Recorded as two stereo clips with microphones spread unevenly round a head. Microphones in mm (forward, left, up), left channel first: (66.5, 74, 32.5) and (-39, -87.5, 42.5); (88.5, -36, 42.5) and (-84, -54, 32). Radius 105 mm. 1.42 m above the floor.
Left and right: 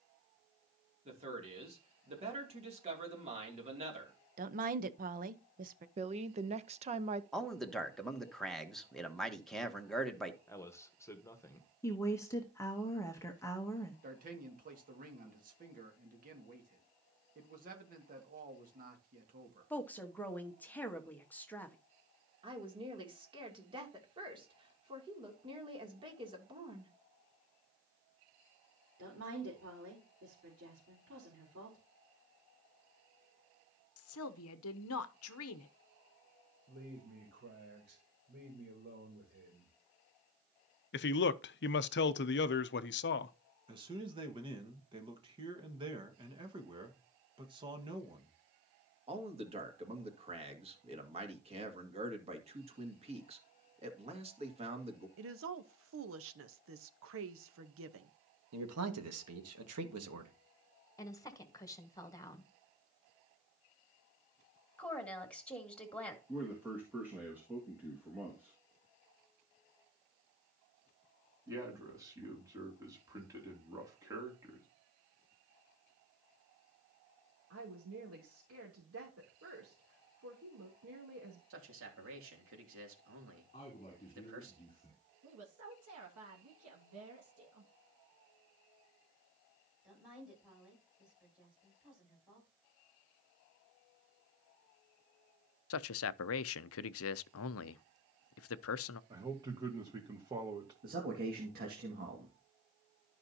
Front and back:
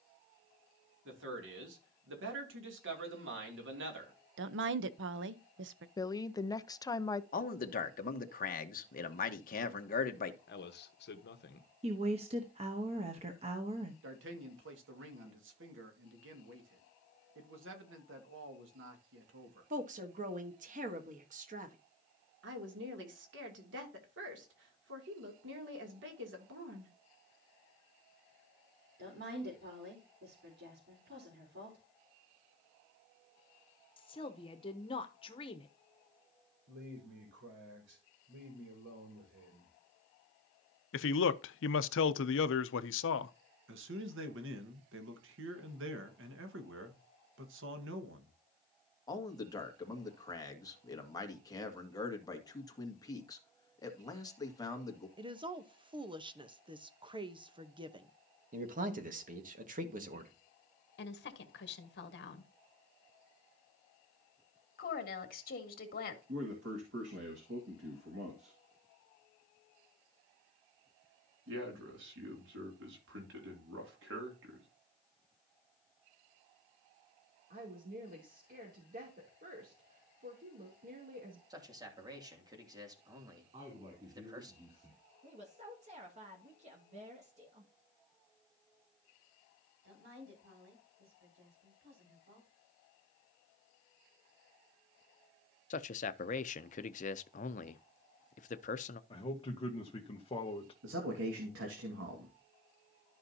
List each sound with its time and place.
1.1 s a man speaking: 175° left, 2.5 m
4.4 s a woman speaking: 175° right, 0.8 m
6.0 s a woman speaking: 65° right, 0.7 m
7.3 s a man speaking: 30° right, 1.2 m
10.5 s a man speaking: 20° right, 1.3 m
11.8 s a woman speaking: 130° left, 0.9 m
14.0 s a man speaking: 175° right, 2.0 m
19.7 s a woman speaking: 140° left, 1.3 m
22.4 s a woman speaking: 170° left, 2.5 m
29.0 s a woman speaking: 155° right, 4 m
34.0 s a woman speaking: 75° left, 0.8 m
36.7 s a man speaking: 165° right, 5 m
40.9 s a man speaking: 25° left, 0.6 m
43.7 s a man speaking: 170° left, 1.5 m
49.1 s a man speaking: 65° right, 1.9 m
55.2 s a woman speaking: 110° right, 1.0 m
58.5 s a man speaking: 130° right, 1.6 m
61.0 s a woman speaking: 15° right, 1.4 m
64.8 s a woman speaking: 30° right, 2 m
66.3 s a man speaking: 155° left, 1.7 m
71.5 s a man speaking: 165° left, 2.5 m
77.5 s a woman speaking: 135° right, 3 m
81.5 s a man speaking: 105° right, 2.5 m
83.5 s a man speaking: 120° left, 3 m
85.2 s a woman speaking: 120° right, 2.0 m
89.8 s a woman speaking: 150° left, 8 m
95.7 s a man speaking: 60° left, 0.5 m
99.1 s a man speaking: 55° right, 1.3 m
100.8 s a man speaking: 170° right, 1.9 m